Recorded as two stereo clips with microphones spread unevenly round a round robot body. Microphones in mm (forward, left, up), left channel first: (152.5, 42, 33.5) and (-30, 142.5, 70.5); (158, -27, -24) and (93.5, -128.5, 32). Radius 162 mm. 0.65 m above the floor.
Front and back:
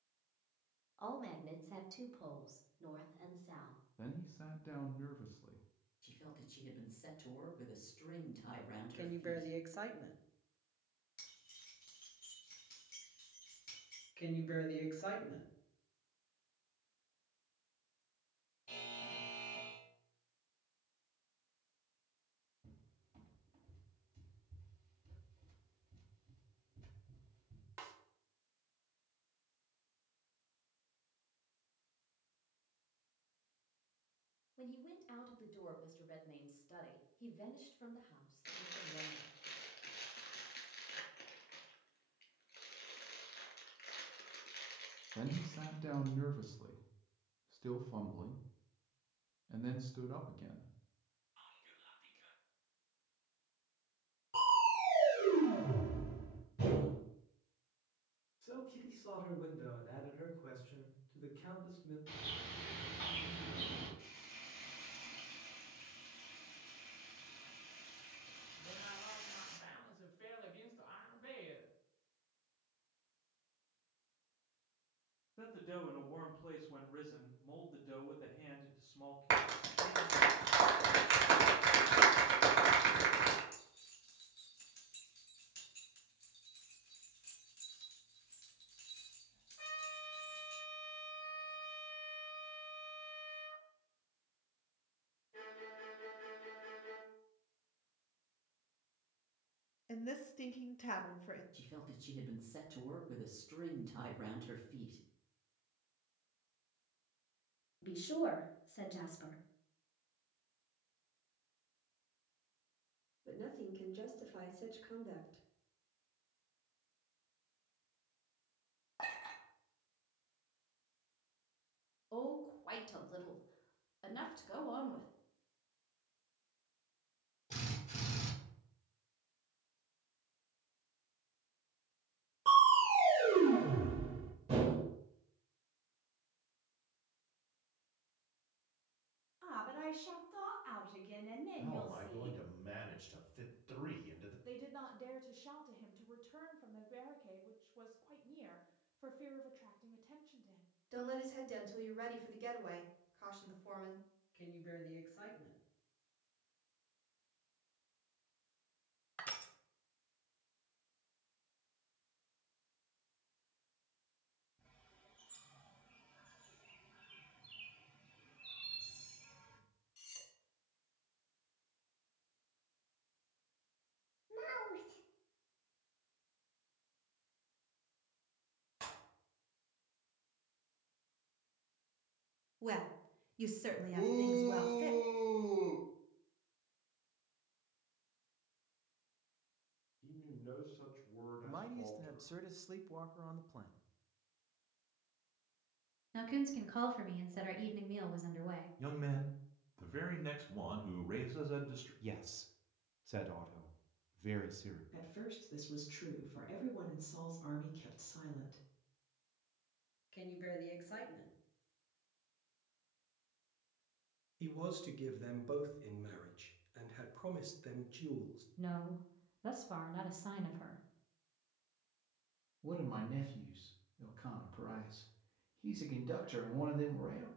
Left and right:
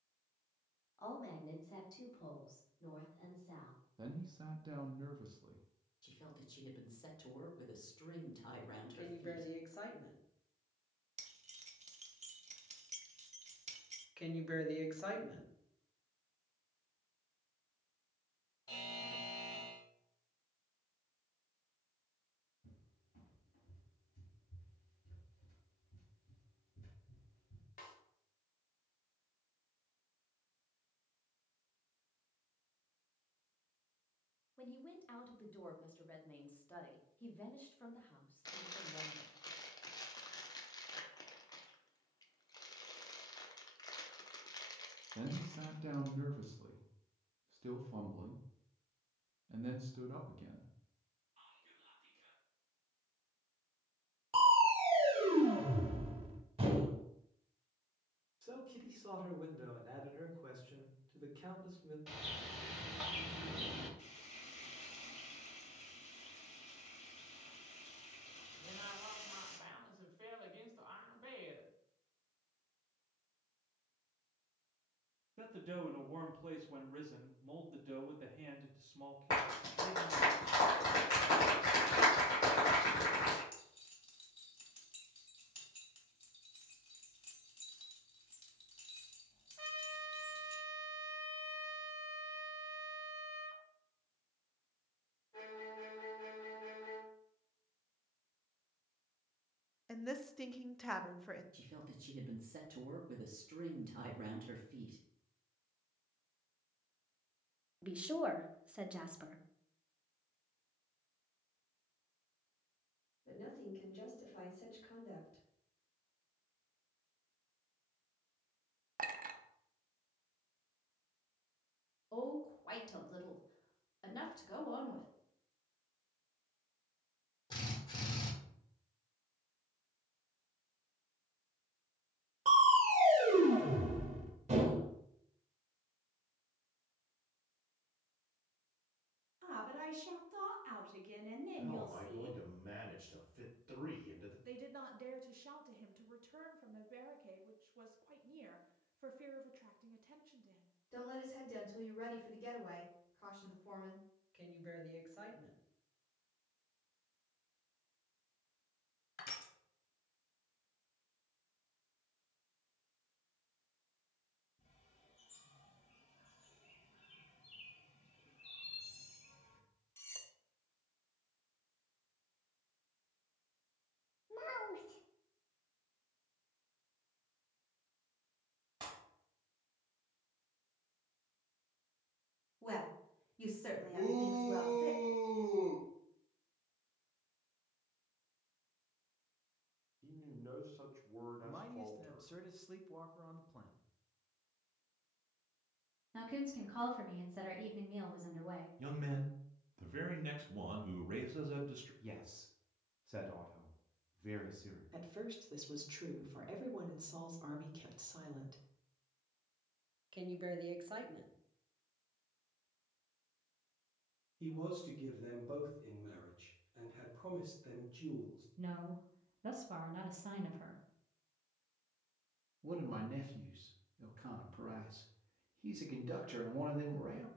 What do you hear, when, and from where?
1.0 s a woman speaking: 40° left, 1.0 m; by 3.8 s 100° left, 2 m
4.0 s a man speaking: 50° right, 0.6 m
6.0 s a woman speaking: 15° left, 1.6 m
8.9 s a woman speaking: 65° left, 0.8 m
11.2 s keys jangling: 75° right, 0.9 m
14.2 s a woman speaking: 15° right, 1.6 m
18.7 s a buzzer: 15° left, 2.5 m
22.6 s a cupboard door: 95° left, 1.8 m
27.8 s a snare drum: 70° left, 1.2 m
34.6 s a woman speaking: 5° left, 1.3 m
38.5 s chewing: 10° left, 0.9 m
45.1 s a man speaking: 140° right, 0.7 m
51.4 s whispering: 170° right, 0.8 m
54.3 s crushing: 90° right, 1.1 m
58.4 s a man speaking: 55° right, 1.7 m
62.1 s a bird: 25° right, 2.5 m
64.0 s frying: 20° left, 1.7 m
68.6 s a woman speaking: 55° right, 2.5 m
75.4 s a man speaking: 80° right, 0.9 m
79.3 s a clap: 115° left, 1.5 m
83.5 s keys jangling: 10° left, 2.5 m
89.6 s a trumpet: 60° right, 2.0 m
95.3 s a violin: 15° left, 2.5 m
99.9 s a woman speaking: straight ahead, 0.7 m
101.5 s a woman speaking: 130° right, 0.7 m
107.8 s a woman speaking: 25° right, 1.0 m
113.2 s a woman speaking: 80° left, 1.9 m
119.0 s a clink: 90° right, 0.5 m
122.1 s a woman speaking: 30° left, 1.5 m
127.5 s a drill: 20° left, 2.0 m
132.4 s crushing: 140° right, 0.6 m
139.4 s a woman speaking: 115° right, 1.1 m
141.6 s a man speaking: 150° right, 1.1 m
144.4 s a woman speaking: 130° right, 0.7 m
150.9 s a woman speaking: 115° left, 1.6 m
154.3 s a woman speaking: 30° right, 2.5 m
159.2 s crushing: 60° left, 0.8 m
164.6 s a bird: 50° left, 0.9 m
170.0 s cutlery clinking: 15° right, 0.7 m
174.3 s a child speaking: 5° left, 0.8 m
178.8 s a pop: 155° right, 0.5 m
182.6 s a woman speaking: 100° left, 1.0 m
183.9 s a shout: 140° right, 0.7 m
190.0 s a man speaking: 40° right, 1.5 m
191.4 s a man speaking: 70° left, 0.5 m
196.1 s a woman speaking: 120° left, 1.1 m
198.8 s a man speaking: 125° right, 0.6 m
202.0 s a man speaking: 105° left, 0.6 m
204.9 s a woman speaking: 55° right, 1.5 m
210.1 s a woman speaking: 55° right, 0.9 m
214.4 s a man speaking: 160° left, 0.9 m
218.6 s a woman speaking: 140° right, 0.6 m
222.6 s a man speaking: 140° right, 0.8 m